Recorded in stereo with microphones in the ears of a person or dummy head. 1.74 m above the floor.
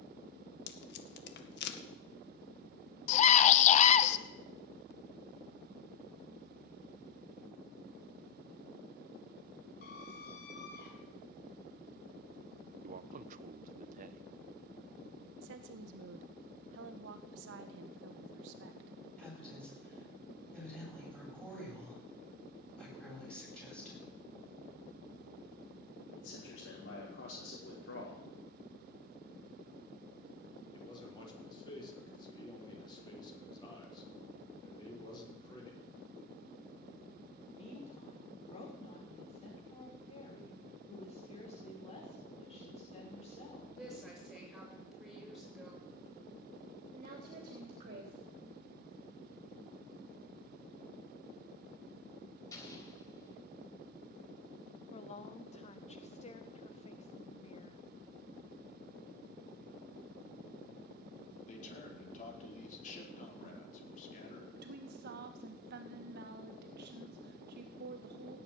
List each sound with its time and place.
0.7 s tape being pulled: 65° left (ahead or behind), 1.9 m
3.1 s a scream: 45° left (ahead or behind), 1.1 m
9.8 s a squeak: 55° left (ahead or behind), 6 m
12.8 s a man speaking: 45° right (ahead or behind), 1.0 m
15.4 s a woman speaking: 75° right (ahead or behind), 1.5 m
19.2 s a woman speaking: 5° left (ahead or behind), 10 m
26.1 s a man speaking: 70° left (ahead or behind), 5.5 m
30.7 s a man speaking: 25° left (ahead or behind), 5.5 m
37.5 s a woman speaking: 35° left (ahead or behind), 5.5 m
43.8 s a woman speaking: centre (ahead or behind), 8 m
46.9 s a woman speaking: 45° right (ahead or behind), 3.5 m
52.5 s an explosion: 20° left (ahead or behind), 4 m
54.9 s a woman speaking: 35° left (ahead or behind), 1.5 m
61.5 s a man speaking: 50° left (ahead or behind), 5 m
64.5 s a woman speaking: 55° right (ahead or behind), 2 m